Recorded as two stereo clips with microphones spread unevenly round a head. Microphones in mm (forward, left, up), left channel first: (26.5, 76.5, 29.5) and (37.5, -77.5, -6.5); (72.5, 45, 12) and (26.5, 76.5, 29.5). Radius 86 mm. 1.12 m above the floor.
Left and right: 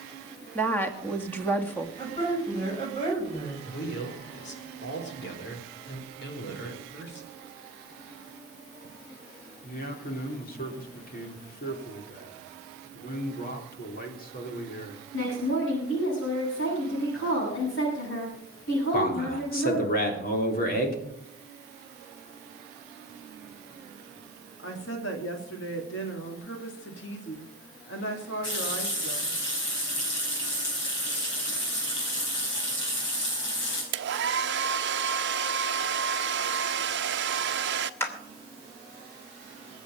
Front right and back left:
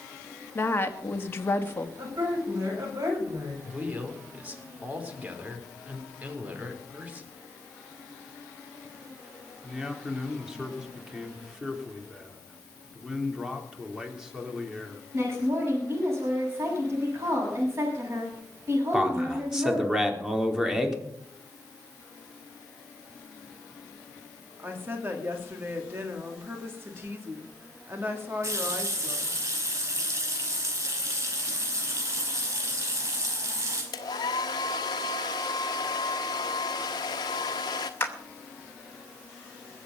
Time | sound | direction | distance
0.6 | a woman speaking | 15° left | 2 m
2.0 | a woman speaking | 160° left | 7.5 m
3.6 | a man speaking | 85° left | 4 m
9.6 | a man speaking | 65° left | 3.5 m
15.1 | a woman speaking | 110° left | 6.5 m
18.9 | a man speaking | 65° left | 3.5 m
24.6 | a woman speaking | 90° left | 2.5 m
28.4 | a running tap | 120° left | 5 m
33.9 | a hair dryer | 75° right | 0.7 m
38.0 | a clap | 20° left | 3 m